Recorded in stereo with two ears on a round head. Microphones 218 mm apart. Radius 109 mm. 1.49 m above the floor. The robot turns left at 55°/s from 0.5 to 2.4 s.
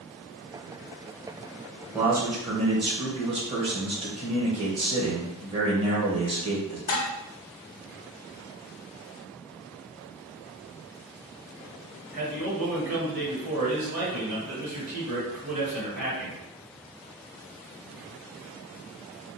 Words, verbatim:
Laws which permitted scrupulous persons to communicate sitting very narrowly escaped it. Had the old woman come the day before, it is likely enough that Mister Tebrick would have sent her packing.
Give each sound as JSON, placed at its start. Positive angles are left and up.
{"t": 1.9, "sound": "a man speaking", "side_deg": 0, "distance_m": 1.0}
{"t": 6.9, "sound": "dishes clattering", "side_deg": 45, "distance_m": 0.9}
{"t": 12.1, "sound": "a man speaking", "side_deg": -80, "distance_m": 1.8}